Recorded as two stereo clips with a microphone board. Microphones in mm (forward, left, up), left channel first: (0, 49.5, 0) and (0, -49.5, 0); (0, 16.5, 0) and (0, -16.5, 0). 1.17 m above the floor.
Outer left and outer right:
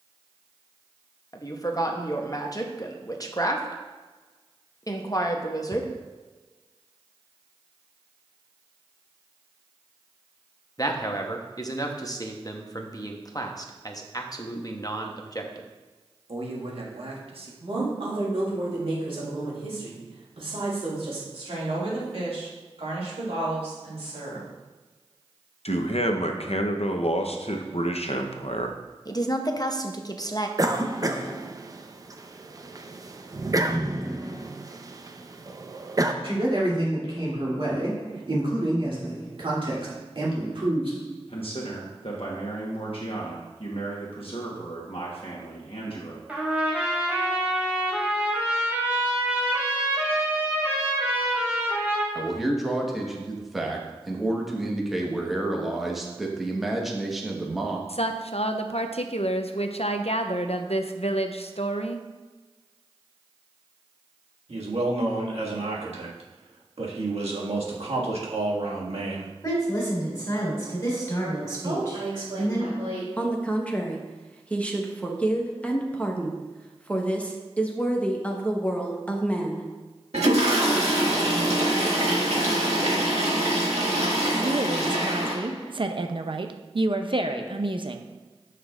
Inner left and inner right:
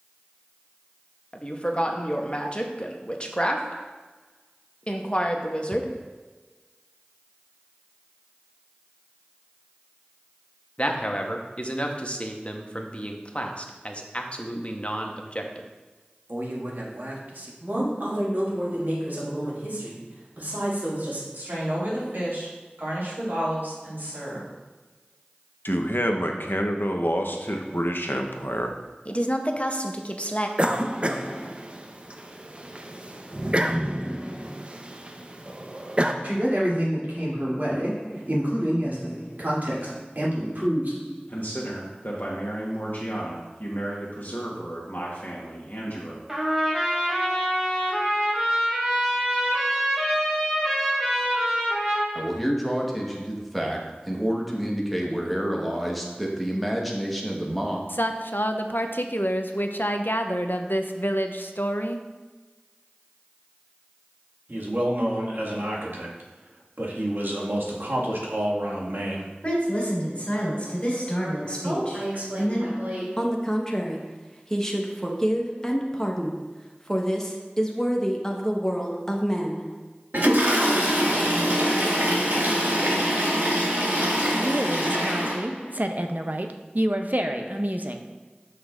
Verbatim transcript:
"Have you forgotten your magic and witchcraft?" inquired the wizard. That, however, is enough to save them from being classed as absolutely non-objective. Or you would have laughed to see. Among other noteworthy makers of Roman history, besides those just strain over the fish, garnish with olives, and serve. To him, Canada lost his British Empire. It is not the custom to keep slack. She read everything that came her way, including, as the context amply proves, "Consider that by marrying Morgiana, you marry the preserver of my family, Angela." I will here draw attention to the fact, in order to indicate where error lies, that the imagination of the mob. Such are the particulars which I gathered of this village story. He is well known as an architect, but he was a most accomplished all-round man. Prince listened in silence to this startling speech. Oh, I explained happily. On the contrary, he should forgive and pardon, for this is worthy of the world of men. "Said Edna Wright, "you are very amusing."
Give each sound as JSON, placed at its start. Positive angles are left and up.
{"t": 1.3, "sound": "a woman speaking", "side_deg": 35, "distance_m": 0.7}
{"t": 5.7, "sound": "ticking", "side_deg": -15, "distance_m": 1.2}
{"t": 10.8, "sound": "a man speaking", "side_deg": 35, "distance_m": 0.8}
{"t": 16.3, "sound": "a man speaking", "side_deg": -65, "distance_m": 1.3}
{"t": 17.6, "sound": "a woman speaking", "side_deg": -65, "distance_m": 3.0}
{"t": 21.3, "sound": "a woman speaking", "side_deg": -80, "distance_m": 3.5}
{"t": 25.6, "sound": "a man speaking", "side_deg": 80, "distance_m": 0.7}
{"t": 29.1, "sound": "a woman speaking", "side_deg": 40, "distance_m": 0.7}
{"t": 30.6, "sound": "a cough", "side_deg": -35, "distance_m": 0.7}
{"t": 36.2, "sound": "a man speaking", "side_deg": -55, "distance_m": 2.5}
{"t": 41.3, "sound": "a man speaking", "side_deg": 60, "distance_m": 1.0}
{"t": 46.3, "sound": "a trumpet", "side_deg": -15, "distance_m": 2.0}
{"t": 52.1, "sound": "a man speaking", "side_deg": 0, "distance_m": 1.2}
{"t": 57.9, "sound": "a woman speaking", "side_deg": 75, "distance_m": 0.6}
{"t": 64.5, "sound": "a man speaking", "side_deg": -75, "distance_m": 1.6}
{"t": 69.4, "sound": "a woman speaking", "side_deg": 35, "distance_m": 3.5}
{"t": 71.6, "sound": "a woman speaking", "side_deg": -55, "distance_m": 3.0}
{"t": 73.2, "sound": "a woman speaking", "side_deg": 15, "distance_m": 1.0}
{"t": 80.1, "sound": "a toilet flushing", "side_deg": -85, "distance_m": 1.8}
{"t": 84.3, "sound": "a woman speaking", "side_deg": -55, "distance_m": 0.5}